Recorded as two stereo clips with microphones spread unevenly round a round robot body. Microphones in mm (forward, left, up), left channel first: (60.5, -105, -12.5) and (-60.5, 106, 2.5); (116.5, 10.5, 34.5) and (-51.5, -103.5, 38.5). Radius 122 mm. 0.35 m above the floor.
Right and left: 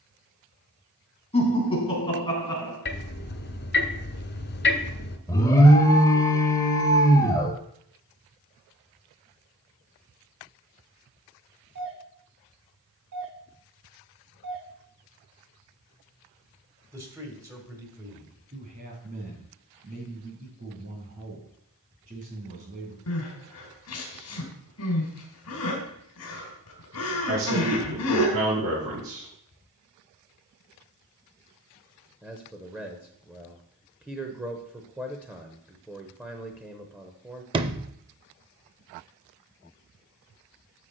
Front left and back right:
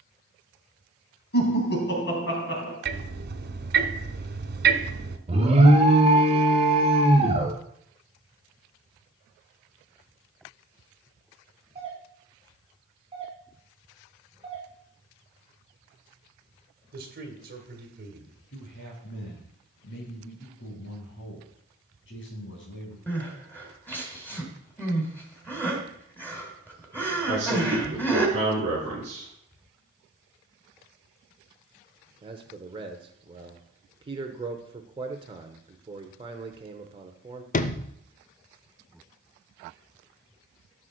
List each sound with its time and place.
1.3 s laughter: 5° left, 3.5 m; by 2.8 s 15° left, 4 m
2.9 s ticking: 110° right, 1.2 m
5.3 s an alarm: 120° right, 1.3 m
11.8 s a doorbell: 150° left, 3.5 m
16.9 s a man speaking: 160° right, 2 m
18.5 s a man speaking: 65° left, 3.5 m
23.1 s crying: 45° right, 2.5 m
27.3 s a man speaking: 150° left, 6 m
32.2 s a man speaking: 155° right, 0.9 m
37.5 s a sliding door: 55° left, 0.5 m